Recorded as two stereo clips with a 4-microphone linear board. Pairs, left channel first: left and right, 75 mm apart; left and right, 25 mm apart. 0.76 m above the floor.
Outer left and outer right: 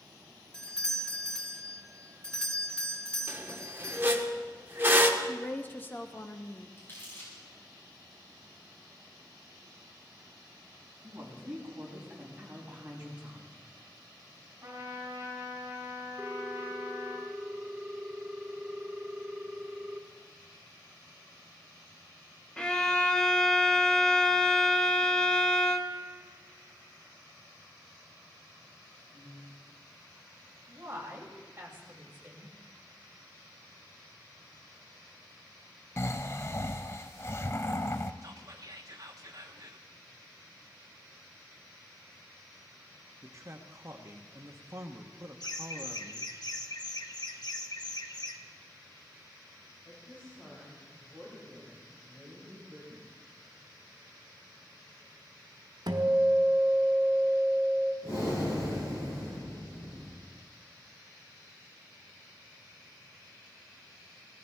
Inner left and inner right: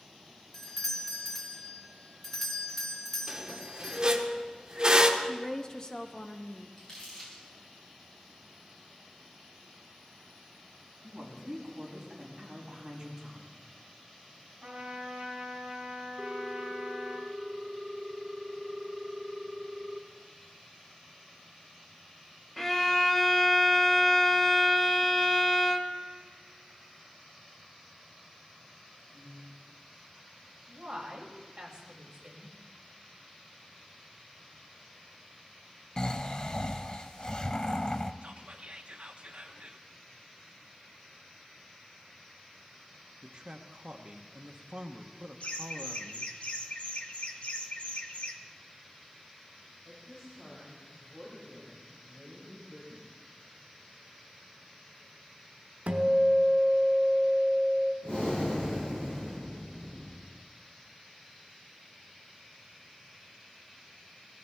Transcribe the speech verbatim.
She raised herself on her knees. You are three quarters of an hour behind your time. The trap caught me, and the farmer put a collar on me. At this time, voice-over may be written.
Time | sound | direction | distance
0.5 | a doorbell | 10° left (ahead or behind) | 1.7 m
3.3 | a squeak | 30° right (ahead or behind) | 1.3 m
5.2 | a woman speaking | 25° left (ahead or behind) | 1.0 m
6.8 | crumpling | 30° left (ahead or behind) | 8.5 m
11.0 | a woman speaking | 15° right (ahead or behind) | 5.5 m
14.6 | a trumpet | 40° right (ahead or behind) | 4 m
16.2 | a ringtone | 5° right (ahead or behind) | 1.0 m
22.6 | a violin | 10° left (ahead or behind) | 0.9 m
29.1 | a piano | 20° right (ahead or behind) | 6 m
30.7 | a woman speaking | 25° right (ahead or behind) | 3.5 m
36.0 | snoring | 35° left (ahead or behind) | 0.7 m
38.2 | whispering | 50° right (ahead or behind) | 1.0 m
43.2 | a man speaking | 40° right (ahead or behind) | 1.0 m
45.4 | laughter | 60° left (ahead or behind) | 1.3 m
49.9 | a woman speaking | 20° left (ahead or behind) | 4 m
55.9 | a guitar | 65° right (ahead or behind) | 1.4 m
58.0 | breathing | 50° left (ahead or behind) | 8 m